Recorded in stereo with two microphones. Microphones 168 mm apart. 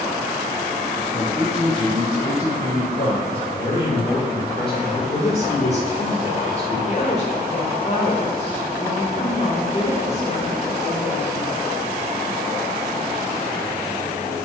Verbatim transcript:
completely completely uh, very important question. Well, let's see what's candidates with the other stuff. Well, flowers. Um, come on, give it a second. Let's go back to my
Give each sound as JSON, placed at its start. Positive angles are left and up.
{"t": 1.1, "sound": "a man speaking", "side_deg": -45, "distance_m": 1.8}
{"t": 3.3, "sound": "a man speaking", "side_deg": 30, "distance_m": 2.0}
{"t": 5.1, "sound": "a man speaking", "side_deg": 40, "distance_m": 1.4}
{"t": 6.9, "sound": "a woman speaking", "side_deg": 40, "distance_m": 1.3}